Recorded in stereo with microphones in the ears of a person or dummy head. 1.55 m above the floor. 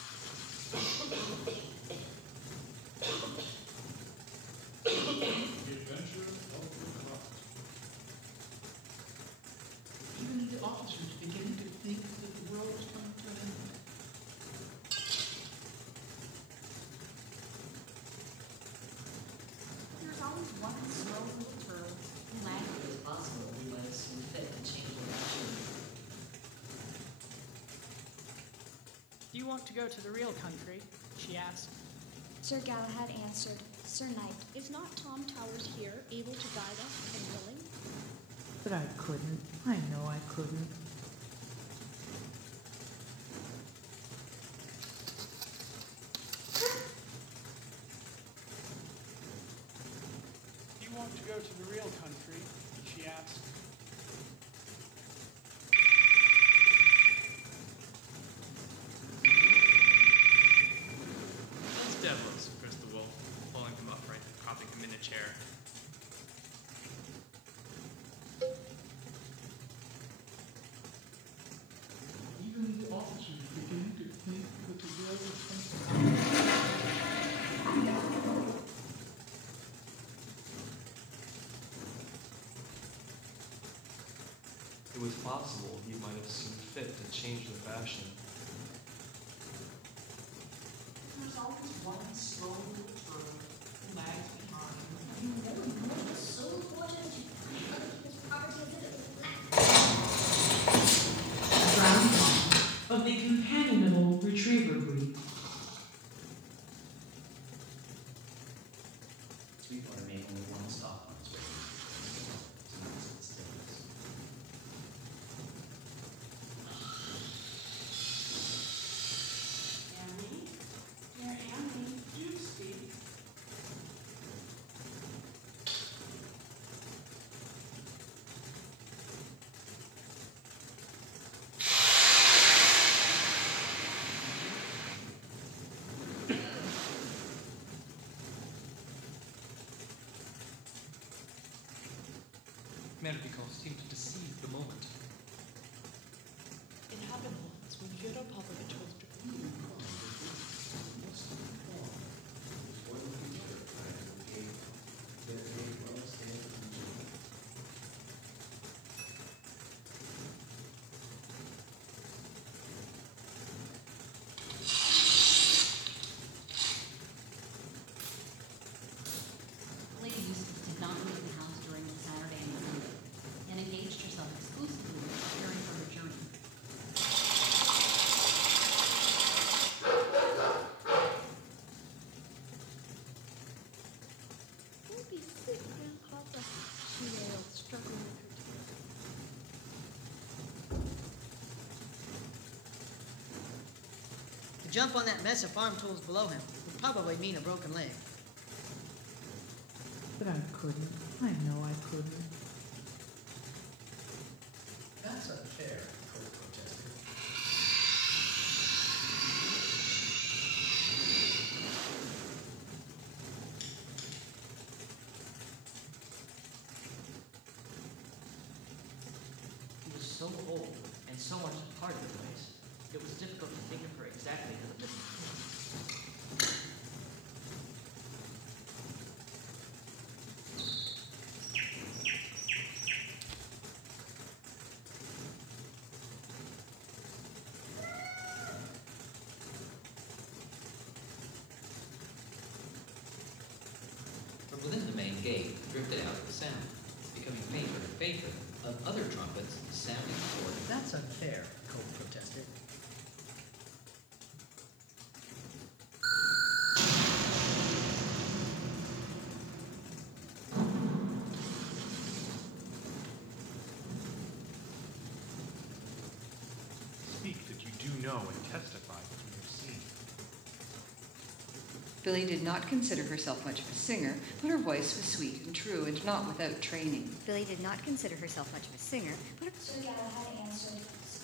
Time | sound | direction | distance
0.7 | a cough | 15° right (ahead or behind) | 2.5 m
5.5 | a man speaking | 90° left | 4.5 m
10.1 | a man speaking | 85° right | 2 m
14.9 | dishes clattering | 30° right (ahead or behind) | 1.2 m
19.9 | a woman speaking | 70° right (ahead or behind) | 1.2 m
22.8 | a man speaking | 75° right (ahead or behind) | 3 m
29.3 | a man speaking | 65° left (ahead or behind) | 0.6 m
32.4 | a woman speaking | 75° left (ahead or behind) | 0.7 m
34.5 | a woman speaking | 30° right (ahead or behind) | 0.8 m
38.6 | a woman speaking | 10° right (ahead or behind) | 0.7 m
44.8 | crumpling | 20° right (ahead or behind) | 0.6 m
46.6 | a gasp | 20° left (ahead or behind) | 2.5 m
50.8 | a man speaking | 5° right (ahead or behind) | 1.0 m
55.7 | a phone ringing | 45° right (ahead or behind) | 0.8 m
61.8 | a man speaking | 65° left (ahead or behind) | 1.0 m
68.4 | a cowbell | 20° right (ahead or behind) | 0.5 m
72.4 | a man speaking | 85° right | 1.6 m
75.7 | a toilet flushing | 55° left (ahead or behind) | 0.8 m
82.7 | a thud | 70° left (ahead or behind) | 5.5 m
84.9 | a man speaking | 10° left (ahead or behind) | 1.6 m
91.0 | a woman speaking | 80° right | 4.5 m
95.1 | a woman speaking | 70° left (ahead or behind) | 5 m
99.5 | writing | 45° left (ahead or behind) | 1.6 m
101.6 | a woman speaking | 60° left (ahead or behind) | 2.5 m
105.2 | a rattle | 70° right (ahead or behind) | 4 m
109.6 | a man speaking | 75° right (ahead or behind) | 3.5 m
116.5 | sawing | 80° right | 1.9 m
119.9 | a woman speaking | 40° right (ahead or behind) | 3 m
125.7 | typing on a keyboard | 35° right (ahead or behind) | 3 m
131.6 | a hiss | 5° right (ahead or behind) | 1.1 m
136.3 | a cough | 20° right (ahead or behind) | 0.8 m
143.0 | a man speaking | 55° left (ahead or behind) | 1.0 m
146.9 | a woman speaking | 35° left (ahead or behind) | 1.4 m
149.2 | a man speaking | 80° right | 5 m
152.6 | a man speaking | 80° right | 3.5 m
159.0 | a bell | 60° right (ahead or behind) | 4 m
164.4 | tearing paper | 30° right (ahead or behind) | 1.8 m
168.0 | a dropped coin | 70° right (ahead or behind) | 4.5 m
170.0 | a woman speaking | 65° right (ahead or behind) | 1.5 m
177.0 | boiling | 35° right (ahead or behind) | 1.1 m
179.8 | a dog barking | 65° left (ahead or behind) | 4.5 m
184.9 | a woman speaking | 50° left (ahead or behind) | 0.6 m
190.7 | a thud | 80° left | 6 m
194.6 | a man speaking | 60° left (ahead or behind) | 0.6 m
200.2 | a woman speaking | 55° left (ahead or behind) | 0.6 m
205.0 | a man speaking | 80° right | 3.5 m
207.1 | cutlery clinking | 65° right (ahead or behind) | 2 m
213.6 | crushing | 70° left (ahead or behind) | 2 m
219.8 | a man speaking | 65° right (ahead or behind) | 1.9 m
225.9 | a camera shutter | 75° left (ahead or behind) | 6 m
230.6 | a bird | 65° right (ahead or behind) | 1.0 m
233.2 | tearing paper | 45° right (ahead or behind) | 0.6 m
237.8 | a cat meowing | 65° right (ahead or behind) | 2.5 m
244.5 | a man speaking | 60° left (ahead or behind) | 1.9 m
250.7 | a man speaking | 70° left (ahead or behind) | 1.0 m
256.0 | an explosion | 80° right | 1.3 m
260.5 | a door slam | 70° right (ahead or behind) | 1.5 m
267.1 | a man speaking | 10° right (ahead or behind) | 1.1 m
272.0 | a woman speaking | 5° right (ahead or behind) | 0.9 m
277.3 | a woman speaking | 45° left (ahead or behind) | 0.5 m
279.6 | a woman speaking | 85° left | 5.5 m